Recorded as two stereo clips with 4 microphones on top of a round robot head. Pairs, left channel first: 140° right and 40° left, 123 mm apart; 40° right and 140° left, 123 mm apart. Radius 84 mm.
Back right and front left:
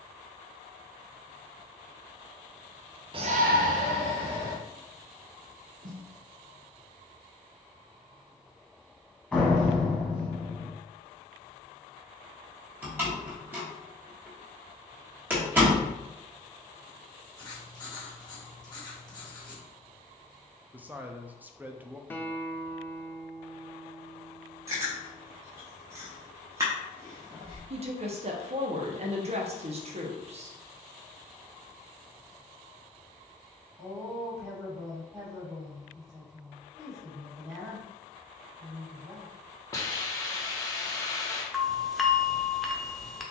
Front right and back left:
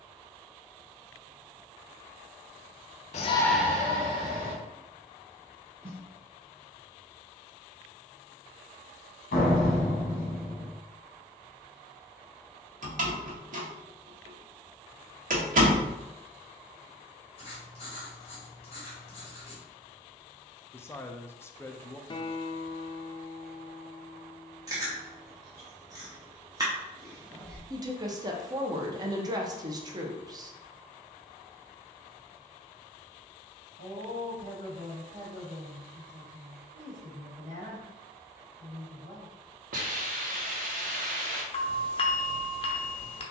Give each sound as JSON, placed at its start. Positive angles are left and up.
{"t": 3.1, "sound": "a shout", "azimuth_deg": -10, "distance_m": 0.6}
{"t": 5.8, "sound": "a snare drum", "azimuth_deg": 65, "distance_m": 0.8}
{"t": 9.3, "sound": "a door slam", "azimuth_deg": -60, "distance_m": 1.2}
{"t": 12.8, "sound": "a door slam", "azimuth_deg": 120, "distance_m": 1.3}
{"t": 17.4, "sound": "writing", "azimuth_deg": -80, "distance_m": 1.9}
{"t": 20.7, "sound": "a man speaking", "azimuth_deg": -10, "distance_m": 0.5}
{"t": 22.1, "sound": "a guitar", "azimuth_deg": -70, "distance_m": 0.6}
{"t": 24.7, "sound": "chewing", "azimuth_deg": 95, "distance_m": 0.8}
{"t": 27.7, "sound": "a woman speaking", "azimuth_deg": 80, "distance_m": 0.8}
{"t": 33.8, "sound": "a woman speaking", "azimuth_deg": 130, "distance_m": 1.6}
{"t": 39.7, "sound": "a hiss", "azimuth_deg": 155, "distance_m": 0.8}
{"t": 41.5, "sound": "a doorbell", "azimuth_deg": -50, "distance_m": 0.8}